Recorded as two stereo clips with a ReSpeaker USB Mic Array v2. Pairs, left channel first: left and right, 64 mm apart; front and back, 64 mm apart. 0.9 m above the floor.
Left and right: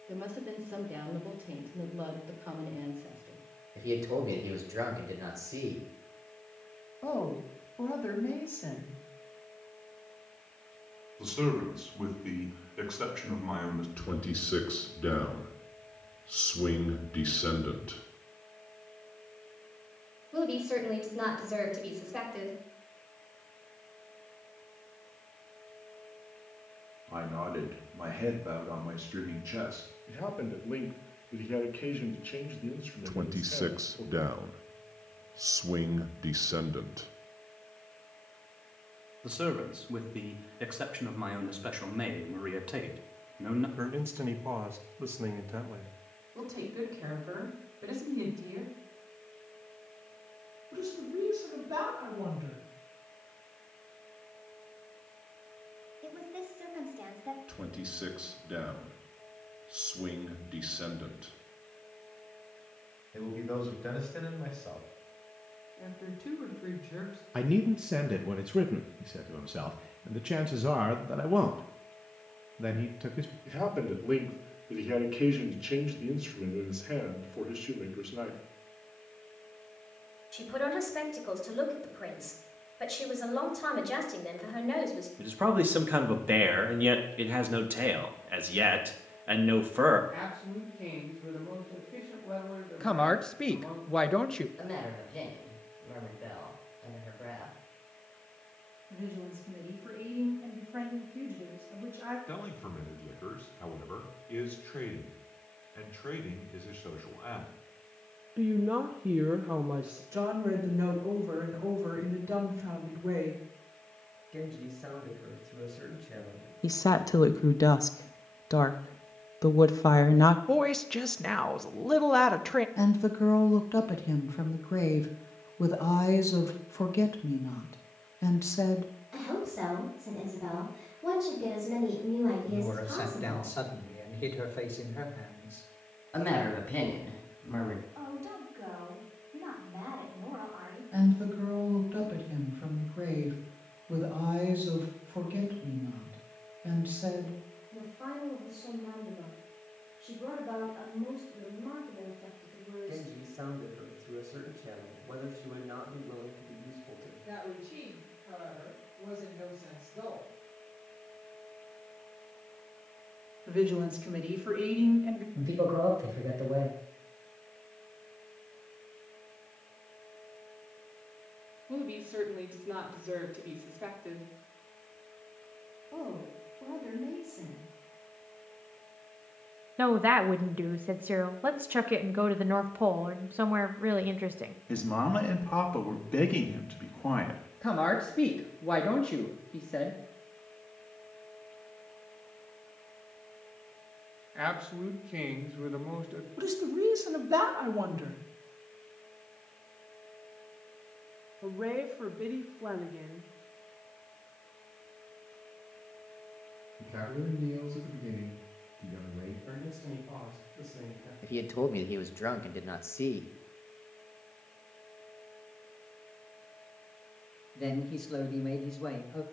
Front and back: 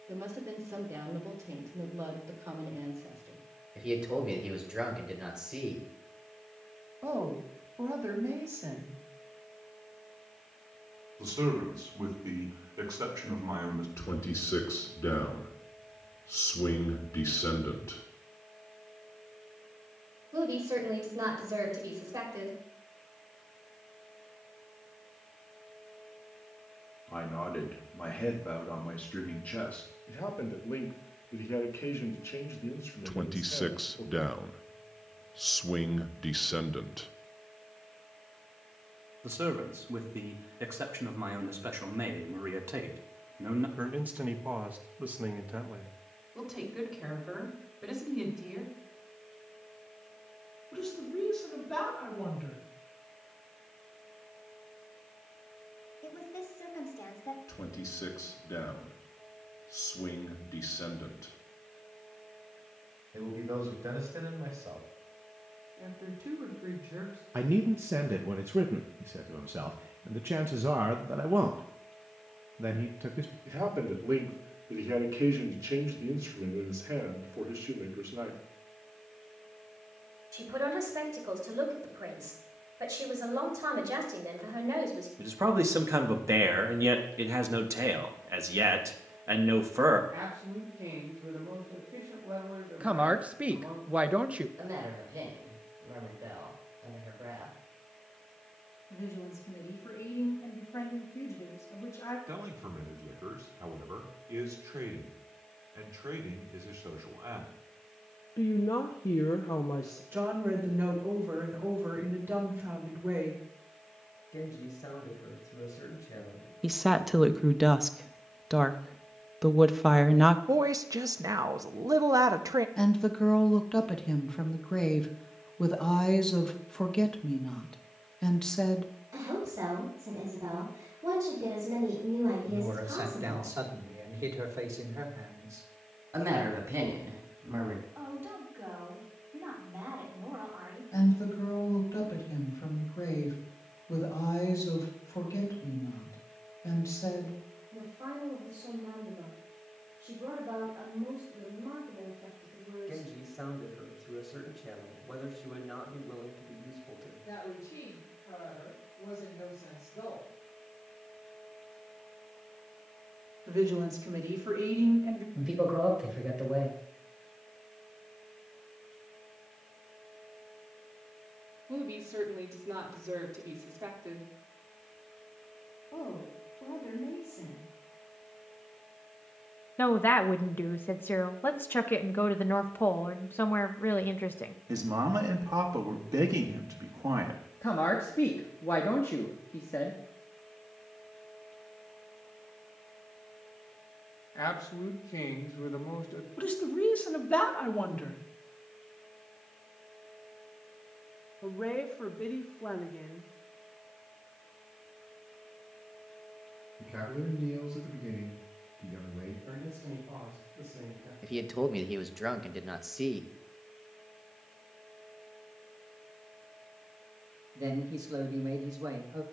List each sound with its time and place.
0.1 s a woman speaking: 145° right, 2.5 m
3.8 s a man speaking: 105° right, 3 m
7.0 s a woman speaking: 145° left, 1.7 m
11.2 s a man speaking: 170° right, 2.5 m
14.0 s a man speaking: 25° left, 1.4 m
20.3 s a woman speaking: 165° right, 3.5 m
27.1 s a man speaking: 65° right, 1.3 m
30.1 s a man speaking: 35° left, 1.3 m
33.0 s a man speaking: 90° right, 0.5 m
39.2 s a man speaking: 150° right, 1.2 m
43.8 s a man speaking: 125° right, 0.8 m
46.4 s a woman speaking: 100° right, 2.5 m
50.7 s a woman speaking: 80° right, 4 m
56.0 s a woman speaking: 25° right, 1.8 m
57.5 s a man speaking: 20° right, 1.4 m
63.1 s a man speaking: 175° left, 5.5 m
65.8 s a woman speaking: 175° left, 2 m
67.3 s a man speaking: 160° right, 0.6 m
73.5 s a man speaking: 165° right, 2 m
80.3 s a man speaking: straight behind, 3 m
85.2 s a man speaking: 145° right, 1.1 m
90.1 s a man speaking: 170° right, 4 m
92.8 s a woman speaking: 155° left, 0.5 m
94.6 s a woman speaking: 165° left, 3.5 m
98.9 s a woman speaking: 35° right, 6 m
102.3 s a man speaking: 155° left, 1.7 m
108.4 s a woman speaking: 25° right, 0.6 m
110.1 s a woman speaking: 130° right, 3.5 m
114.3 s a man speaking: 5° left, 3.5 m
116.6 s a woman speaking: 95° left, 0.5 m
120.5 s a woman speaking: 175° left, 0.5 m
122.8 s a woman speaking: 80° left, 0.8 m
129.1 s a woman speaking: 175° right, 4.5 m
132.5 s a man speaking: 145° left, 1.5 m
136.1 s a woman speaking: 155° left, 2.5 m
137.9 s a woman speaking: 130° right, 5 m
140.9 s a woman speaking: 25° right, 4 m
147.7 s a woman speaking: 170° right, 3 m
152.9 s a man speaking: 90° right, 2.5 m
157.2 s a woman speaking: 25° right, 5.5 m
163.5 s a woman speaking: 160° right, 1.8 m
165.3 s a man speaking: 105° right, 3.5 m
171.7 s a woman speaking: 150° right, 2 m
175.9 s a woman speaking: 5° right, 2 m
179.8 s a woman speaking: 40° right, 0.6 m
184.7 s a man speaking: 160° left, 1.2 m
187.6 s a woman speaking: 25° left, 1.0 m
194.3 s a man speaking: 15° right, 1.2 m
196.4 s a woman speaking: 65° right, 1.3 m
201.4 s a woman speaking: 50° right, 0.9 m
206.8 s a man speaking: 105° right, 3 m
209.4 s a man speaking: 170° right, 4.5 m
211.2 s a man speaking: 95° left, 0.6 m
217.6 s a man speaking: 175° left, 1.3 m